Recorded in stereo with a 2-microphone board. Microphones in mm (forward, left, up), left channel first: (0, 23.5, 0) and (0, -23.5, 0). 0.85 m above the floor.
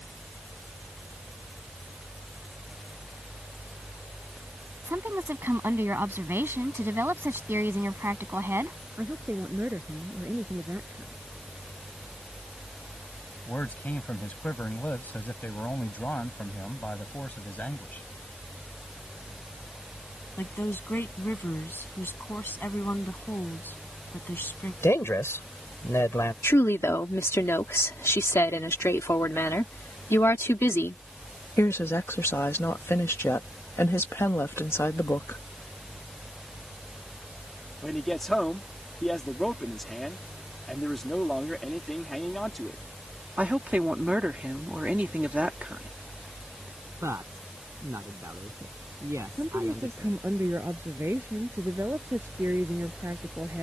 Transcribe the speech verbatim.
Something must have come under your observation to develop such theories in your practical head. I hope they don't murder him or anything of that kind. Words came from his quivering lips as if they were only drawn from him by the force of his anguish. Like those great rivers whose course everyone beholds, but their strength... Dangerous? Ned laughed. Truly, though, Mister Noakes, she said in a straightforward manner, you are too busy. Here's his exercise not finished yet, and his pen left inside the book. When he gets home, he has the rope in his hand, and there is no longer anything hanging onto it. I hope they won't murder him or anything of that kind. But, nodded Baloo. Yes, something must have come under your observation to develop such theories in your practical head.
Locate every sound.
4.8 s a woman speaking: 55° right (ahead or behind)
9.0 s a woman speaking: 45° right (ahead or behind)
13.5 s a man speaking: 40° left (ahead or behind)
20.4 s a woman speaking: 45° left (ahead or behind)
24.8 s a man speaking: 70° left (ahead or behind)
26.4 s a woman speaking: 70° left (ahead or behind)
31.6 s a woman speaking: 60° left (ahead or behind)
37.8 s a man speaking: 10° left (ahead or behind)
43.4 s a woman speaking: 35° right (ahead or behind)
47.0 s a man speaking: 85° right
49.3 s a woman speaking: 60° right (ahead or behind)